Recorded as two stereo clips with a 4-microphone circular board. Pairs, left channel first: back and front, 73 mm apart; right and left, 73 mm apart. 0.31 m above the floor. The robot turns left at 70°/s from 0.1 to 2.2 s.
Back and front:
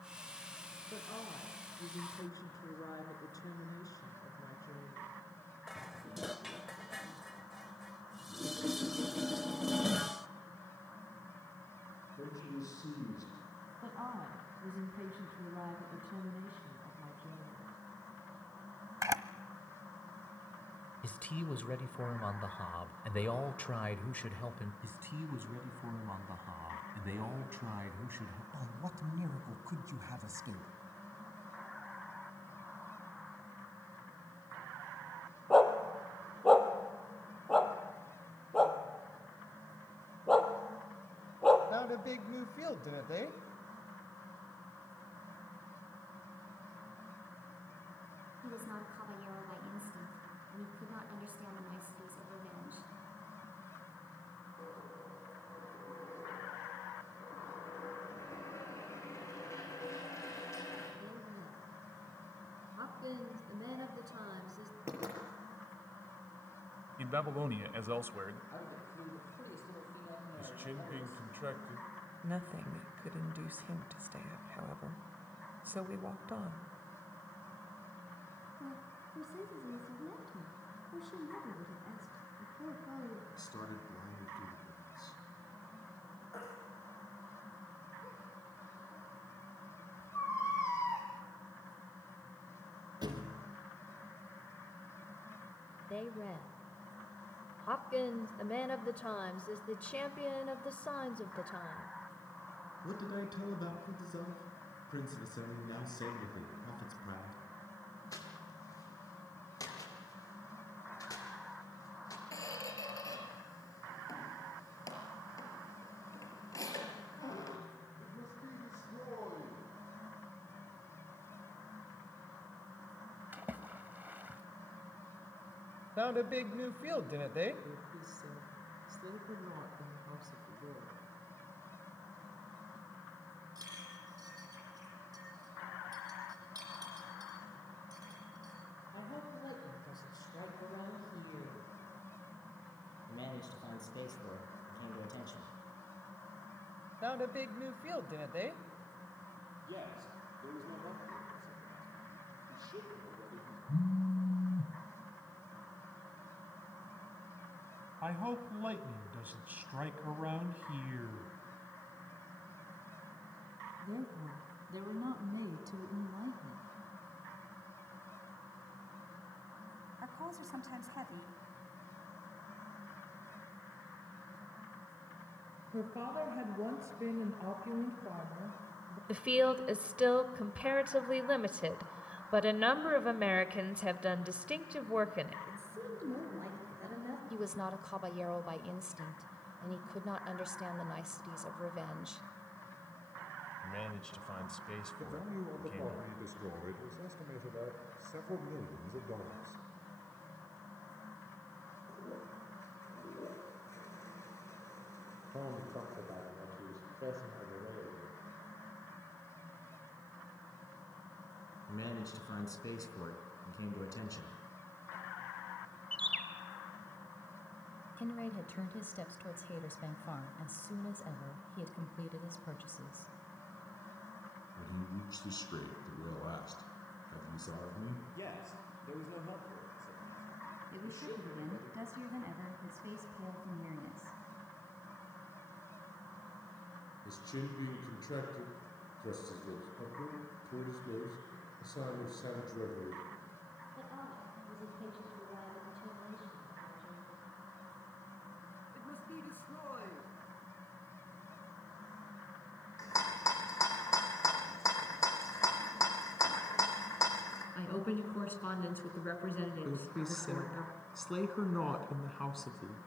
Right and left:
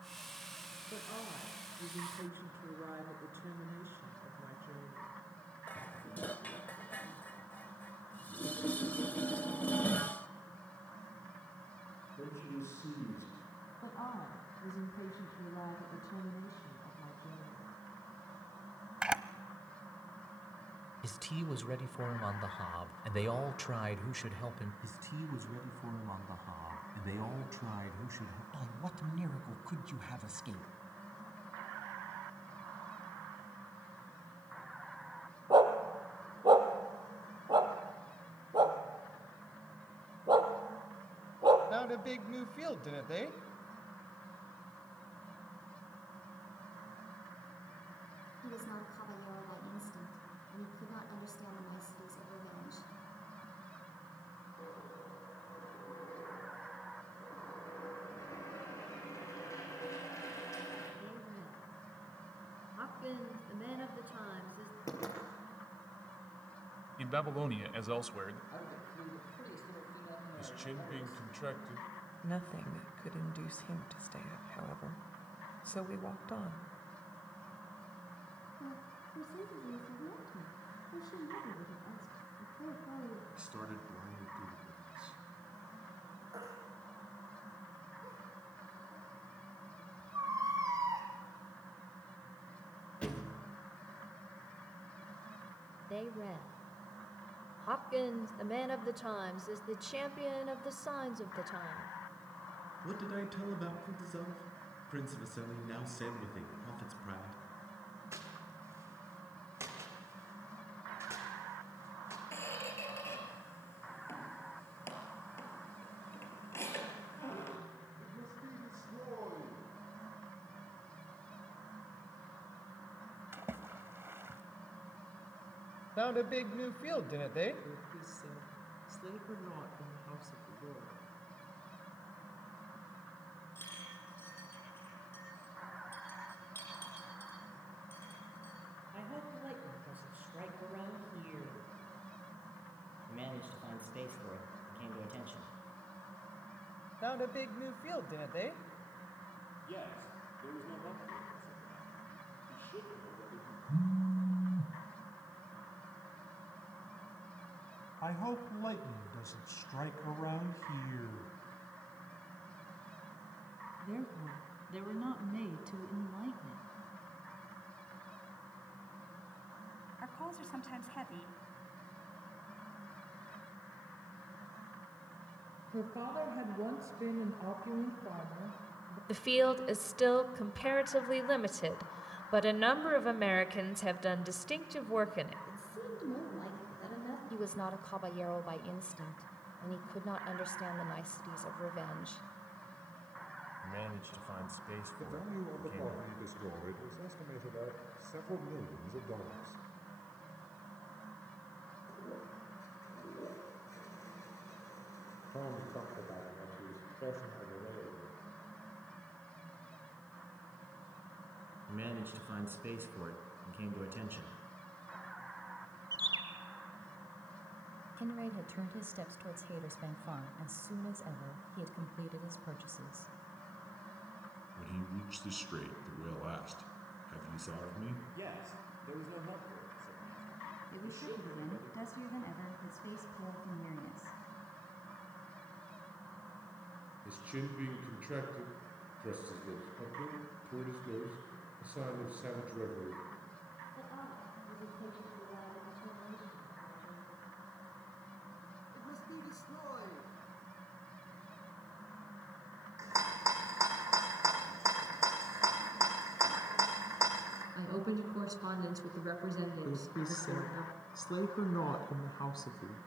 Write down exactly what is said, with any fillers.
But I was impatient to arrive at the termination of my journey. Then she was seized. But I was impatient to arrive at the termination of my journey. His tea was ready for him on the hob, and they all tried who should help him. His tea was ready for him on the hob, and they all tried who should help him. By what miracle could you have escaped? Found a big new field, didn't they? He was not a caballero by instinct, and he could not understand the niceties of revenge. Hopkins, the man of the times, is... In Babylonia, as elsewhere, his chin being contracted. Nothing could induce him to stay up, however, so we walked on. This is a race of mountain. I should never would have asked before following. I started blinded through the darkness. They read, Hopkins, the man of the times, is the champion of the signs of the time. What did I tell about Princess Elf? Princess only now say anything, prophet's proud. Found a big new field, didn't they? It is said, slave or not in the house of the Lord. I hope lightning doesn't strike around here. We managed to find space for it and came to attention. Found a big new field, didn't they? Yes, there was no upgrade. He should have already. I hope lightning doesn't strike around here. Therefore, they were not made to enlighten. Our poles are sometimes heavy. Her father had once been an opulent farmer. The field is still comparatively limited, but a number of Americans have done distinctive work in it. He was not a caballero by instinct, and he could not understand the niceties of revenge. He managed to find space for it. The value of the property destroyed was estimated at several millions of dollars. Holmes talked about it when she was pressing her way. He managed to find space for it and came to attention. Kinraid had turned his steps towards Haytersbank Farm as soon as ever he had completed his purchases. When he reached the strait, the whale asked, "Have you thought of me?" Yes, there was no help for it, said the master. It was short again, dustier than ever, his face pale from weariness. His chin being contracted, dressed as the pumpkin, toward his nose, a sign of savage reverie. But I was impatient to arrive at the termination. It must be destroyed. I opened correspondence with the representatives. It was slay her not in the house of the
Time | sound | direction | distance
0.9 | a woman speaking | 125° right | 3.5 m
5.7 | dishes clattering | 80° right | 0.6 m
12.2 | a man speaking | 140° right | 9.5 m
13.8 | a woman speaking | 60° right | 2.5 m
19.0 | a camera shutter | 15° left | 0.8 m
21.0 | a man speaking | straight behind | 1.2 m
24.8 | a man speaking | 50° left | 2 m
28.5 | a man speaking | 15° left | 1.8 m
35.5 | a dog barking | 100° left | 3 m
41.7 | a woman speaking | 170° right | 1.2 m
48.4 | a woman speaking | 65° right | 4 m
54.6 | a dropped coin | 135° right | 9.5 m
61.0 | a woman speaking | 25° left | 3 m
64.9 | knocking | 50° right | 6.5 m
67.0 | a man speaking | 10° left | 1.0 m
68.5 | a man speaking | 130° right | 8 m
70.4 | a man speaking | 5° left | 1.5 m
72.2 | a woman speaking | 35° right | 1.1 m
78.6 | a woman speaking | 90° right | 2.5 m
83.4 | a man speaking | 165° left | 4 m
86.3 | a baby crying | 130° left | 6.5 m
93.0 | a thud | 15° right | 4 m
95.9 | a woman speaking | 165° left | 0.8 m
102.8 | a man speaking | straight behind | 4.5 m
108.1 | footsteps | 140° left | 6.5 m
112.3 | a squeak | 145° right | 4 m
118.0 | a man speaking | 140° left | 6 m
123.3 | a splash | 50° left | 1.6 m
126.0 | a woman speaking | 35° right | 1.2 m
127.6 | a woman speaking | 5° left | 3.5 m
133.6 | a clink | 35° right | 9.5 m
138.9 | a man speaking | 160° left | 7 m
143.1 | a man speaking | 160° left | 6.5 m
147.0 | a woman speaking | 50° right | 1.1 m
149.7 | a man speaking | 30° right | 8.5 m
153.7 | a phone buzzing | 150° right | 1.8 m
158.0 | a man speaking | 60° right | 1.6 m
163.8 | a woman speaking | 15° left | 2.5 m
170.0 | a woman speaking | 15° right | 2 m
175.7 | a woman speaking | 50° left | 5.5 m
179.1 | a woman speaking | 5° left | 1.0 m
185.5 | a woman speaking | 55° right | 6.5 m
187.3 | a woman speaking | 55° right | 0.8 m
193.6 | a man speaking | 105° left | 1.5 m
195.0 | a man speaking | 45° left | 4 m
201.9 | a toilet flushing | 135° right | 4 m
205.3 | a man speaking | 40° right | 9 m
211.7 | a man speaking | 150° left | 4 m
215.9 | a bird | 105° left | 1.4 m
218.0 | a woman speaking | 130° left | 1.1 m
224.6 | a man speaking | straight behind | 4 m
228.1 | a man speaking | 135° left | 5.5 m
230.7 | a woman speaking | 45° right | 2.0 m
237.1 | a man speaking | 160° left | 6 m
243.8 | a woman speaking | 85° right | 8 m
248.7 | a man speaking | 120° right | 3 m
252.8 | a rattle | 135° left | 4.5 m
257.6 | a woman speaking | 120° left | 4.5 m
259.6 | a woman speaking | 95° right | 3 m